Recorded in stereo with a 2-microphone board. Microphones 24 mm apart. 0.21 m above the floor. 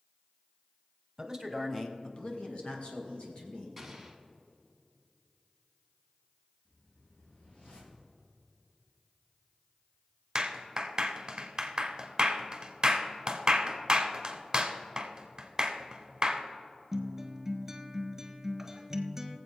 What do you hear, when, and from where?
1.2 s a man speaking: 15° right (ahead or behind), 1.1 m; by 3.7 s 60° left (ahead or behind), 3.5 m
3.8 s an explosion: centre (ahead or behind), 1.5 m
6.7 s a whoosh: 65° left (ahead or behind), 3 m
10.3 s a clap: 25° right (ahead or behind), 1.2 m
16.9 s a guitar: 20° right (ahead or behind), 0.9 m